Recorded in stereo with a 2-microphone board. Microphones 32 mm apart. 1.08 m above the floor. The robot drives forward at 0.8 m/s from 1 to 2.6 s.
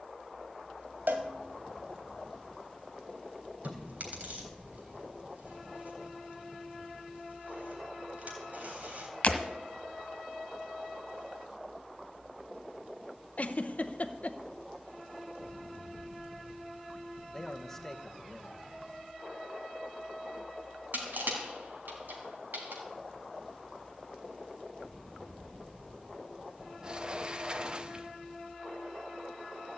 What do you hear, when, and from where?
1.1 s a cowbell: 65° right (ahead or behind), 1.8 m; by 1.2 s 70° right (ahead or behind), 1.8 m
3.6 s chewing: 50° right (ahead or behind), 3.5 m
9.2 s breaking glass: 45° left (ahead or behind), 1.7 m
13.4 s a giggle: 50° left (ahead or behind), 0.7 m
17.3 s a man speaking: 15° left (ahead or behind), 1.1 m
20.9 s crushing: 75° right (ahead or behind), 3 m
26.8 s a sliding door: 30° right (ahead or behind), 0.6 m